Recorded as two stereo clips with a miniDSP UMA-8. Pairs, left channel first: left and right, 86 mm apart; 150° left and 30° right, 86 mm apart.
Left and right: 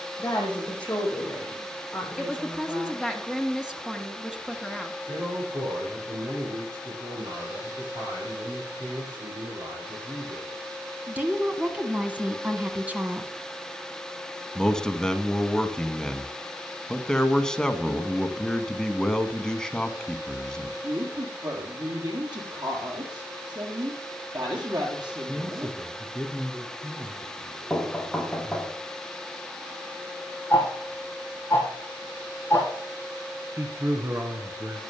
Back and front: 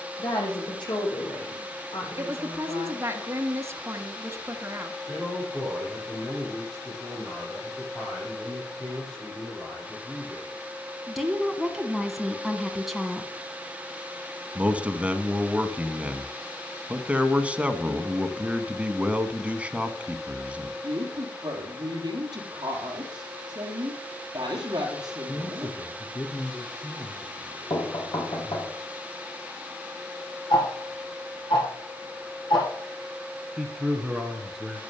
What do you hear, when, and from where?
0.2 s a woman speaking: 160° left, 6 m; by 3.0 s 175° left, 9.5 m
2.2 s a woman speaking: 15° right, 1.3 m
5.1 s a man speaking: 125° right, 7 m
11.1 s a woman speaking: 115° right, 1.6 m
14.6 s a man speaking: 20° left, 1.0 m
20.8 s a woman speaking: 65° right, 3.5 m
25.3 s a man speaking: 170° right, 3 m
27.7 s knocking: 175° left, 4 m
30.5 s ticking: 155° left, 4 m
33.6 s a man speaking: 110° right, 1.6 m